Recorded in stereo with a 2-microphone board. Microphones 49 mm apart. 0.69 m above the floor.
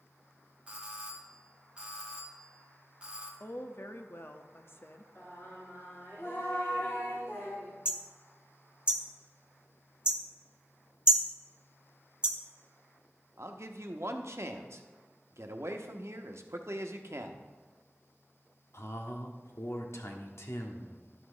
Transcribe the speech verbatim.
Oh, very well, I said. I'll give you one chance. Get away from here as quickly as you can. Ah, poor Tiny Tim.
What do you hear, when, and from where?
0.7 s a doorbell: 20° right (ahead or behind), 1.4 m
3.4 s a woman speaking: 50° left (ahead or behind), 0.8 m
5.2 s singing: 60° left (ahead or behind), 4 m
7.8 s hammering: 20° right (ahead or behind), 0.8 m
13.4 s a man speaking: 65° right (ahead or behind), 1.0 m
18.7 s a man speaking: 65° left (ahead or behind), 1.4 m